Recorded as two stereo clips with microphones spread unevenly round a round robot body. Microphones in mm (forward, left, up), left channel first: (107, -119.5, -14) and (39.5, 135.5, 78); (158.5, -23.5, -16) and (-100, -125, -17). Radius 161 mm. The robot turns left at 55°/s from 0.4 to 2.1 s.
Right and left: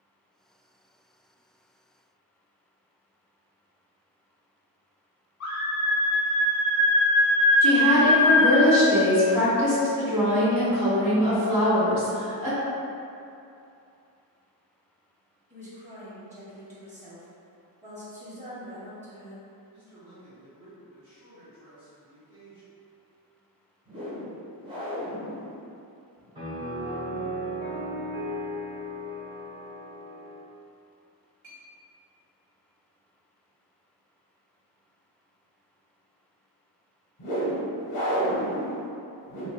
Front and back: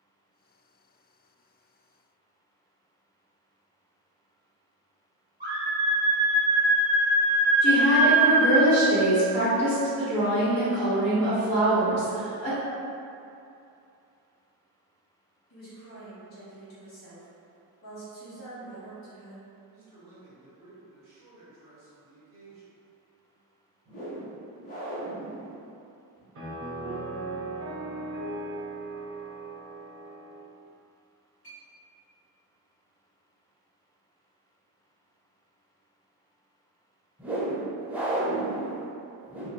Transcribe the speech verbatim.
She had in her girlish days practiced the drawing and coloring of flowers. A He was crying gently to himself, whilst Suzanne ran up to her. Mister Lemon had written a short address for the occasion.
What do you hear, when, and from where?
5.4 s a scream: 105° right, 1.3 m
7.6 s a woman speaking: 100° left, 1.8 m
15.5 s a woman speaking: 30° left, 1.1 m
19.7 s a man speaking: 155° left, 1.7 m
23.9 s a whoosh: 75° left, 0.6 m
26.4 s a piano: 160° left, 0.6 m
31.4 s a clink: 100° left, 1.9 m
37.2 s a whoosh: 75° right, 0.7 m